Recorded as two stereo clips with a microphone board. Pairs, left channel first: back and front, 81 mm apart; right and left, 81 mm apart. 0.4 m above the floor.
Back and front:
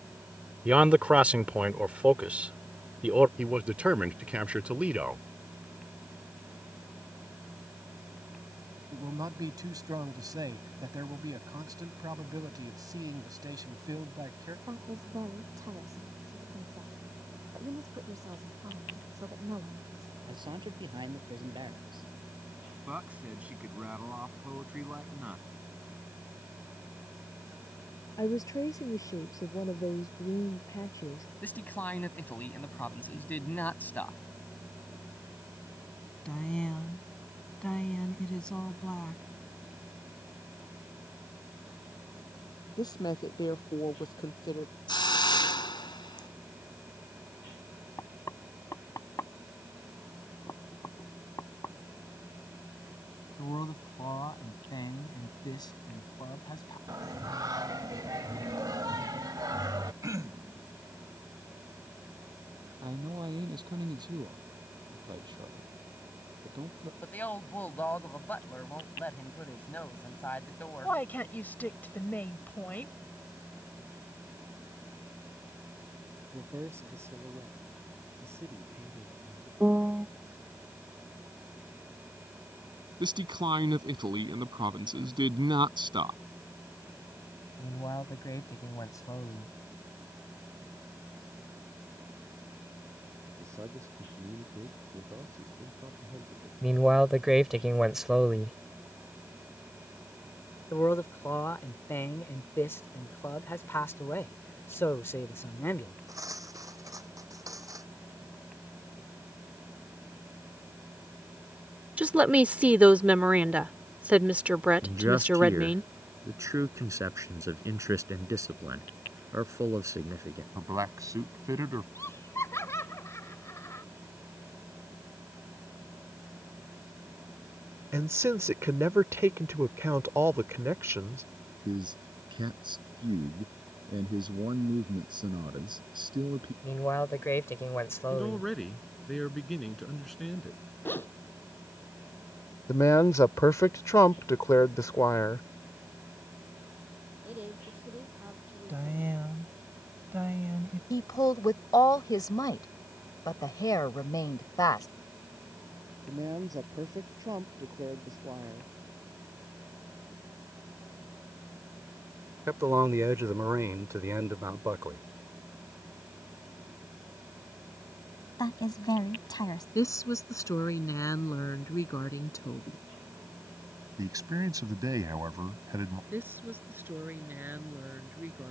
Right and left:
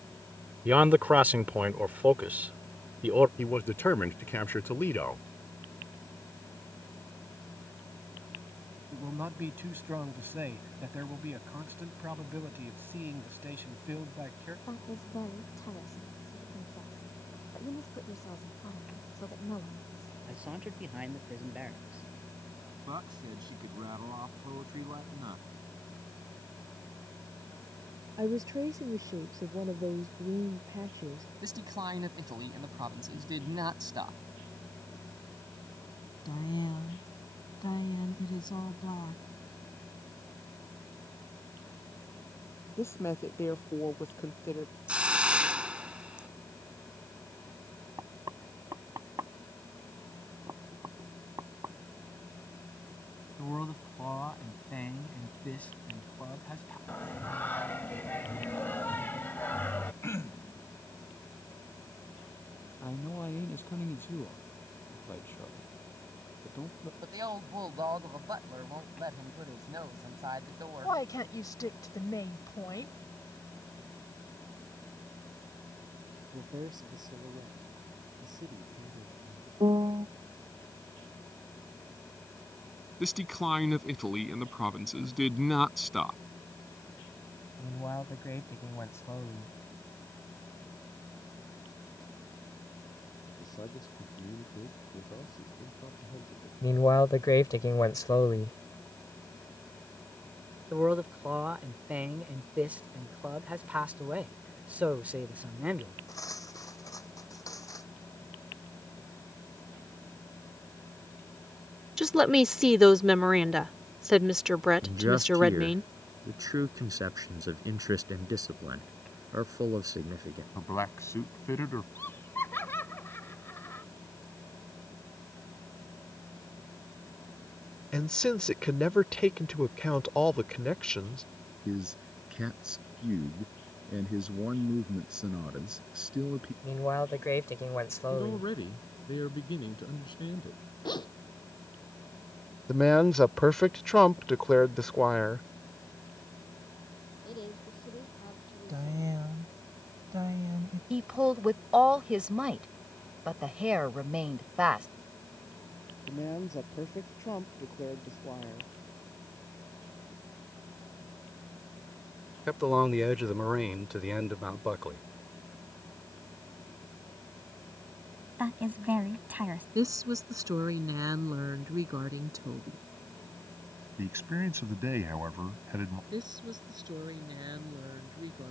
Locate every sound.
0.7 s a man speaking: 50° left
3.4 s a man speaking: 60° right
8.9 s a man speaking: 30° left
14.7 s a woman speaking: 45° right
20.2 s a man speaking: 15° left
22.9 s a man speaking: 70° left
28.2 s a woman speaking: 135° left
31.4 s a man speaking: 115° left
36.2 s a woman speaking: 100° right
42.8 s a woman speaking: 145° right
44.9 s a hiss: 165° left
48.0 s knocking: 130° left
53.4 s a man speaking: 160° right
56.9 s singing: 25° right
60.0 s throat clearing: 40° right
62.8 s a man speaking: 25° right
67.0 s a woman speaking: 115° left
70.8 s a woman speaking: 115° right
76.3 s a man speaking: 60° left
79.6 s a piano: 75° left
83.0 s a man speaking: straight ahead
87.6 s a man speaking: 140° right
93.3 s a man speaking: 50° right
96.6 s a man speaking: 85° right
100.7 s a man speaking: 150° left
106.1 s cutlery clinking: 45° right
112.0 s a woman speaking: 20° left
114.8 s a man speaking: 50° left
120.5 s a man speaking: 40° right
122.0 s laughter: 140° right
127.9 s a man speaking: 15° right
131.7 s a man speaking: 10° left
136.6 s a man speaking: 130° right
138.1 s a man speaking: 95° right
140.8 s a zipper: 115° right
142.7 s a man speaking: 170° right
147.2 s a woman speaking: 70° right
148.7 s a woman speaking: 60° left
150.9 s a woman speaking: 165° left
156.1 s a man speaking: 40° right
162.5 s a man speaking: 10° left
168.4 s a woman speaking: 155° left
169.8 s a woman speaking: 135° left
174.0 s a man speaking: 35° left
176.1 s a woman speaking: 65° left